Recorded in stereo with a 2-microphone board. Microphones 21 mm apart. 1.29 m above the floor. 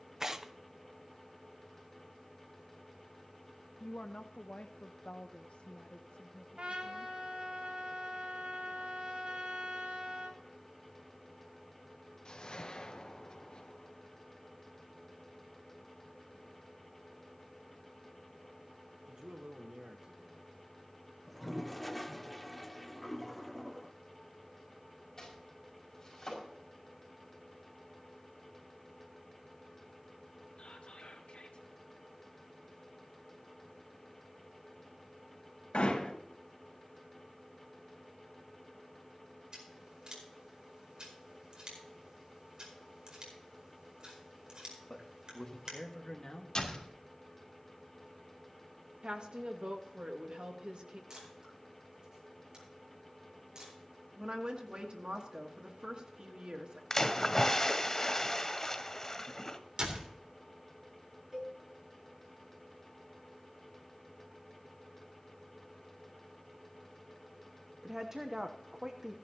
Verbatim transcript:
You are not the wife of Baldus, he added significantly. Drew a little nearer to him. But would he care for her now? Casting a vote for it would help his case. When I went away to Moscow for the first few years, I... it had turned out quite the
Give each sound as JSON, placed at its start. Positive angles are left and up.
{"t": 0.2, "sound": "tearing paper", "side_deg": -20, "distance_m": 0.6}
{"t": 3.8, "sound": "a woman speaking", "side_deg": 75, "distance_m": 0.6}
{"t": 6.6, "sound": "a trumpet", "side_deg": -70, "distance_m": 3.0}
{"t": 12.2, "sound": "a whoosh", "side_deg": 40, "distance_m": 1.0}
{"t": 19.1, "sound": "a man speaking", "side_deg": -85, "distance_m": 1.2}
{"t": 21.3, "sound": "a toilet flushing", "side_deg": 5, "distance_m": 0.6}
{"t": 25.2, "sound": "chopping", "side_deg": 20, "distance_m": 6.0}
{"t": 30.6, "sound": "whispering", "side_deg": 80, "distance_m": 3.0}
{"t": 35.7, "sound": "hammering", "side_deg": 60, "distance_m": 4.0}
{"t": 39.5, "sound": "scissors", "side_deg": -45, "distance_m": 5.0}
{"t": 44.9, "sound": "a man speaking", "side_deg": 25, "distance_m": 1.8}
{"t": 46.5, "sound": "a door slam", "side_deg": 35, "distance_m": 3.0}
{"t": 49.0, "sound": "a woman speaking", "side_deg": -60, "distance_m": 1.9}
{"t": 51.1, "sound": "a camera shutter", "side_deg": -40, "distance_m": 7.0}
{"t": 54.2, "sound": "a woman speaking", "side_deg": -65, "distance_m": 1.6}
{"t": 56.9, "sound": "a splash", "side_deg": 25, "distance_m": 1.6}
{"t": 59.8, "sound": "a door slam", "side_deg": -50, "distance_m": 3.0}
{"t": 61.3, "sound": "a cowbell", "side_deg": -40, "distance_m": 8.5}
{"t": 67.8, "sound": "a woman speaking", "side_deg": -25, "distance_m": 0.9}